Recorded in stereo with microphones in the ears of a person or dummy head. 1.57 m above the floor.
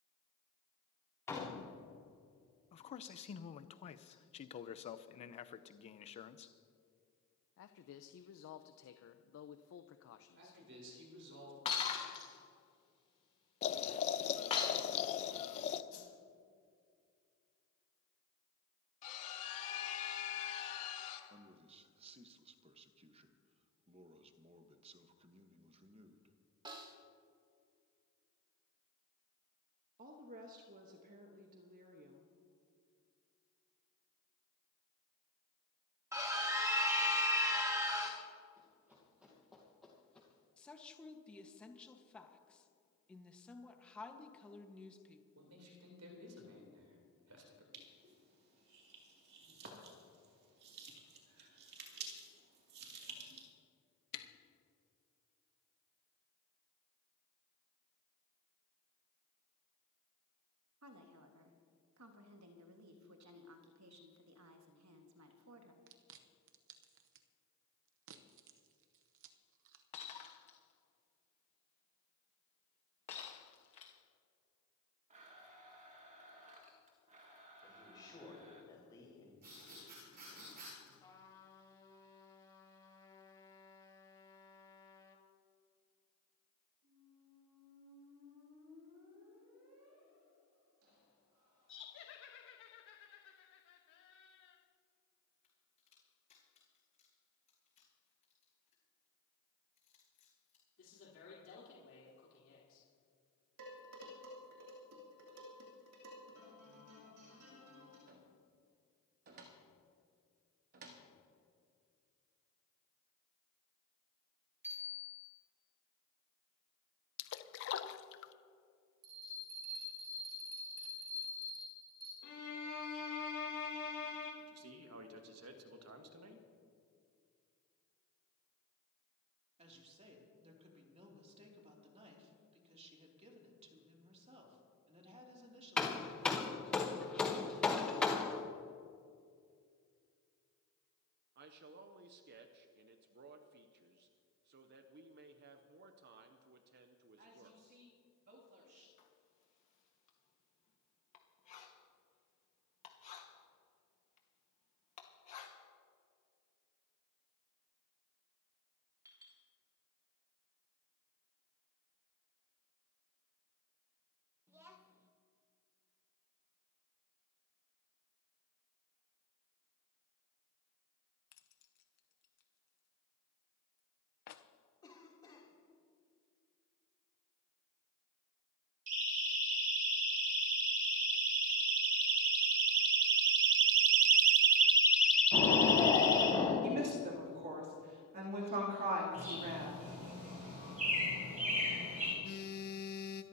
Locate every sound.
1.3 s a door slam: 20° left (ahead or behind), 3.5 m
2.7 s a man speaking: 35° left (ahead or behind), 0.6 m
7.6 s a man speaking: 70° left (ahead or behind), 0.6 m
10.3 s a man speaking: 65° right (ahead or behind), 4 m
11.7 s breaking glass: 35° left (ahead or behind), 3 m
13.6 s boiling: 35° left (ahead or behind), 0.8 m
15.9 s a whoosh: 50° left (ahead or behind), 3.5 m
19.0 s a scream: 40° left (ahead or behind), 2.5 m
21.3 s a man speaking: 35° right (ahead or behind), 1.0 m
26.6 s a snare drum: 25° right (ahead or behind), 1.7 m
30.0 s a woman speaking: 45° right (ahead or behind), 1.1 m
36.1 s a scream: 15° right (ahead or behind), 1.8 m
38.5 s running footsteps: 10° right (ahead or behind), 3 m; by 40.5 s 10° left (ahead or behind), 3 m
40.6 s a woman speaking: 5° left (ahead or behind), 1.2 m
45.4 s a man speaking: 85° right, 3.5 m
47.7 s crushing: 55° right (ahead or behind), 2.5 m
54.1 s a camera shutter: 55° left (ahead or behind), 1.2 m
60.8 s a woman speaking: 80° right, 1.6 m
65.9 s chewing: 60° right (ahead or behind), 0.9 m
69.9 s breaking glass: 35° left (ahead or behind), 1.1 m
75.1 s a blender: 35° right (ahead or behind), 1.8 m
77.6 s a man speaking: 25° left (ahead or behind), 4 m
79.4 s writing: 45° right (ahead or behind), 6 m
81.0 s a trumpet: 20° left (ahead or behind), 2 m
86.8 s a squeak: 80° right, 7 m
91.7 s laughter: 65° left (ahead or behind), 1.1 m
95.4 s a crack: 45° left (ahead or behind), 4.5 m
100.8 s a man speaking: 70° left (ahead or behind), 3.5 m
103.6 s dishes clattering: 75° right (ahead or behind), 3 m
106.3 s a guitar: 90° right, 6 m
108.1 s a cupboard door: 50° right (ahead or behind), 1.3 m
114.6 s a bicycle bell: 10° right (ahead or behind), 3.5 m
117.2 s a splash: 65° left (ahead or behind), 0.8 m
119.0 s a bell: 50° right (ahead or behind), 6.5 m
122.2 s a violin: 70° left (ahead or behind), 5.5 m
124.4 s a man speaking: 85° right, 1.5 m
129.6 s a woman speaking: 35° right (ahead or behind), 2.5 m
135.8 s hammering: 10° left (ahead or behind), 0.9 m
141.3 s a man speaking: 50° right (ahead or behind), 0.6 m
147.2 s a woman speaking: 50° right (ahead or behind), 2.5 m
149.0 s writing: 40° left (ahead or behind), 1.4 m
159.1 s a clink: 20° right (ahead or behind), 3 m
164.5 s a child speaking: 10° right (ahead or behind), 0.8 m
171.3 s keys jangling: 45° left (ahead or behind), 0.7 m
174.8 s a cough: 25° left (ahead or behind), 3 m
178.9 s a siren: 45° right (ahead or behind), 6 m; by 186.3 s 25° left (ahead or behind), 2.0 m
185.3 s an explosion: 25° left (ahead or behind), 5 m
186.6 s a woman speaking: 45° right (ahead or behind), 3 m
189.1 s a bird: 35° right (ahead or behind), 1.9 m
192.2 s a phone buzzing: 50° left (ahead or behind), 0.9 m